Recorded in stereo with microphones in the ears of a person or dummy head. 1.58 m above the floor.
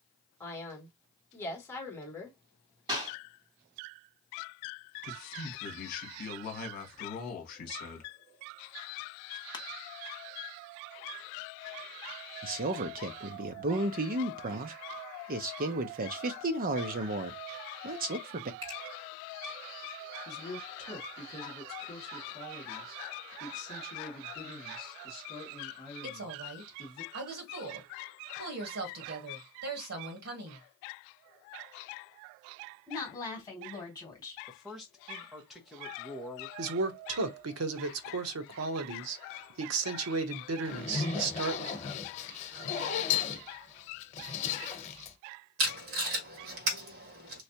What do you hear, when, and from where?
0.4 s a man speaking: 10° left (ahead or behind), 2.0 m
2.9 s a clap: 25° right (ahead or behind), 3 m
5.0 s a man speaking: 50° left (ahead or behind), 1.2 m
9.5 s crushing: 20° left (ahead or behind), 0.6 m
12.4 s a man speaking: 45° right (ahead or behind), 0.5 m
18.6 s a finger snap: 30° right (ahead or behind), 3 m
20.2 s a man speaking: 35° left (ahead or behind), 1.9 m
26.0 s a woman speaking: 85° right, 1.2 m
32.9 s a woman speaking: 20° left (ahead or behind), 2.5 m
34.5 s a man speaking: centre (ahead or behind), 1.1 m
36.6 s a man speaking: 80° right, 0.8 m
40.6 s a zipper: 40° left (ahead or behind), 0.7 m
45.6 s tape being pulled: 65° right (ahead or behind), 1.6 m